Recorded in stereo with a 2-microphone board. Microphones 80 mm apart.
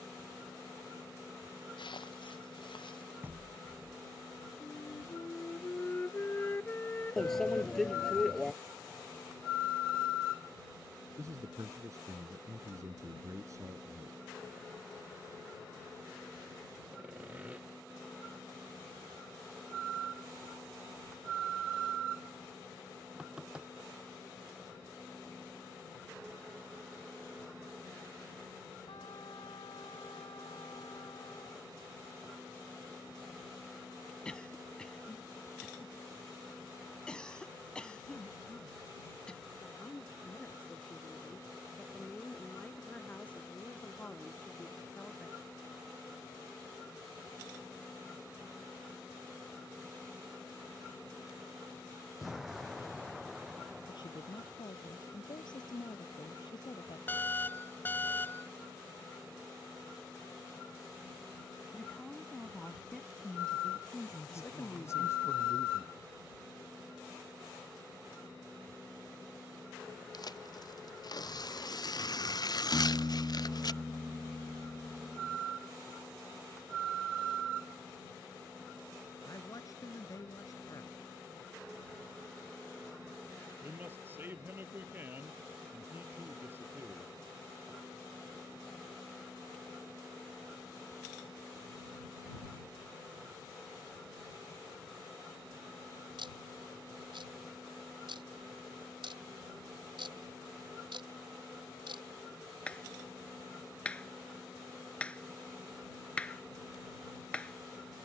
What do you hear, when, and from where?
1.8 s footsteps: 80° left
3.2 s knocking: 25° right (ahead or behind)
4.6 s a flute: 30° left (ahead or behind)
7.2 s a microwave: 5° left (ahead or behind)
11.2 s a man speaking: 45° right (ahead or behind)
16.9 s sawing: 15° right (ahead or behind)
23.2 s knocking: 10° right (ahead or behind)
28.9 s a trumpet: 80° left
34.2 s a cough: 10° left (ahead or behind)
39.6 s a woman speaking: 20° left (ahead or behind)
52.2 s an explosion: 5° right (ahead or behind)
53.9 s a woman speaking: 70° left (ahead or behind)
57.1 s an alarm: 25° left (ahead or behind)
61.7 s a woman speaking: 10° left (ahead or behind)
64.3 s a man speaking: 35° left (ahead or behind)
70.1 s tearing paper: 55° left (ahead or behind)
72.7 s a piano: 15° left (ahead or behind)
79.2 s a man speaking: 50° left (ahead or behind)
83.6 s a man speaking: 25° right (ahead or behind)
96.2 s ticking: 75° right (ahead or behind)
102.7 s a clap: 15° left (ahead or behind)